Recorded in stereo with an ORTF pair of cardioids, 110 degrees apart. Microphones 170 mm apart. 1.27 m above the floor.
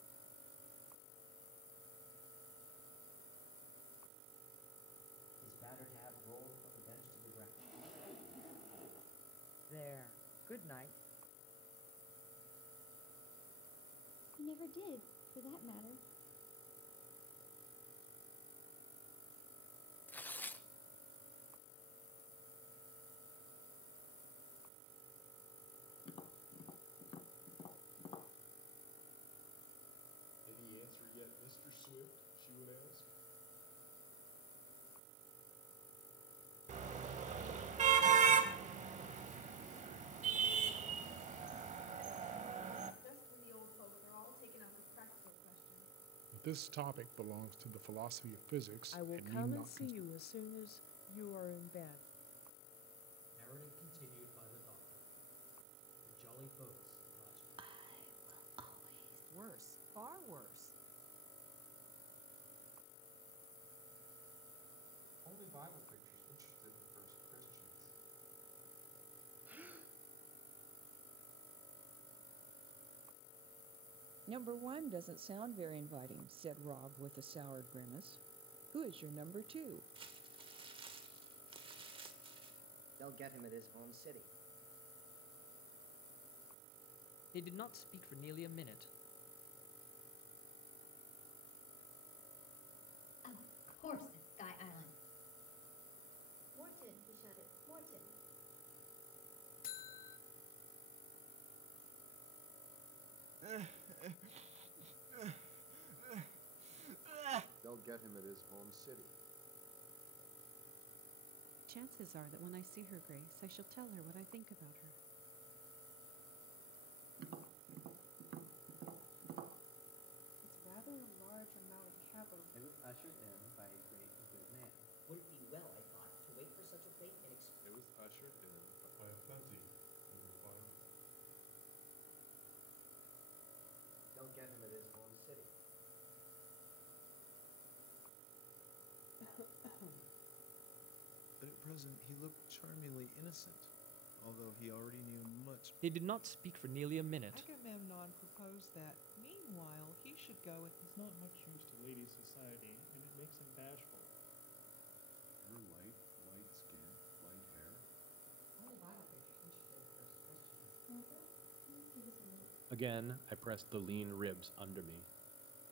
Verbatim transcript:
His battered hat rolled from the bench to the ground. There. Good night. You never did, for that matter. Any answer yet, Mister Swift? She would ask. This topic belongs to the philosophy of physics. I will and come and see you as soon as you are in bed. Narrative continued by the doctor. The jolly folks watched. I will always. Worse, far worse. Only Bible pictures interested the first Christians. Number one doesn't sound very inviting, said Rob with a sour grimace. Who is your number two? They'll get him at his own city. They did not speak for nearly a minute. Of course it's Sky Island. Morton, he shouted. Morton. They'll get him at his home city. Chances are that when I see her, Grace, I shall tell her what I think about her. It's rather a large amount of capital. It was ushered in by a great and good man. Would it be well, I thought, to wait for such a fate and expect? It was ushered in by a plenty, he replied. They'll get him at his home city. But at present he looked charmingly innocent, although he already knew much. They did not speak for nearly a minute. Agamemnon proposed that, meanwhile, he should go with... He's not much used to lady society, and it makes him bashful. Her light, light skin, light hair. Only Bible pictures interested the first Christians. Again, I pressed the lean ribs under me.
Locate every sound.
5.4 s a man speaking: 20° left, 8.5 m
7.6 s a zipper: straight ahead, 9.5 m
9.7 s a woman speaking: 10° left, 1.4 m
14.4 s a woman speaking: 30° left, 1.0 m
20.1 s tearing paper: 10° left, 0.9 m
26.1 s tapping: 30° left, 0.6 m
30.5 s a man speaking: 25° left, 5 m
36.7 s a car horn: 40° right, 3 m
43.0 s a woman speaking: 65° left, 6.5 m
46.3 s a man speaking: 65° right, 0.6 m
48.9 s a woman speaking: 60° left, 0.9 m
53.4 s a man speaking: straight ahead, 5 m
57.6 s whispering: 30° right, 2.5 m
59.3 s a woman speaking: 15° right, 1.2 m
65.2 s a man speaking: 20° right, 6 m
69.5 s a gasp: 10° right, 2.5 m
74.3 s a woman speaking: 30° right, 0.8 m
80.0 s crumpling: 30° right, 2.5 m
83.0 s a man speaking: 60° right, 1.9 m
87.3 s a man speaking: 60° left, 0.9 m
93.2 s a woman speaking: 45° left, 5.5 m
96.5 s a woman speaking: 15° right, 6 m
99.6 s a buzzer: 55° left, 3.5 m
103.4 s crying: 40° right, 0.6 m
107.6 s a man speaking: 20° right, 1.4 m
111.7 s a woman speaking: 55° right, 0.7 m
117.2 s tapping: 65° right, 1.8 m
120.4 s a woman speaking: 35° left, 3 m
122.5 s a man speaking: 5° left, 3 m
125.1 s a man speaking: 40° left, 5.5 m
127.6 s a man speaking: 60° left, 1.5 m
129.0 s a man speaking: 45° right, 7 m
134.2 s a man speaking: 10° right, 6 m
139.2 s a cough: 70° left, 1.3 m
141.4 s a man speaking: 60° left, 0.8 m
145.8 s a man speaking: 45° right, 0.6 m
147.3 s a woman speaking: 40° left, 1.1 m
150.8 s a man speaking: 45° left, 2.0 m
155.4 s a man speaking: 20° right, 3 m
158.6 s a man speaking: 25° right, 8 m
160.8 s a woman speaking: 20° left, 9 m
162.7 s a man speaking: 25° right, 0.7 m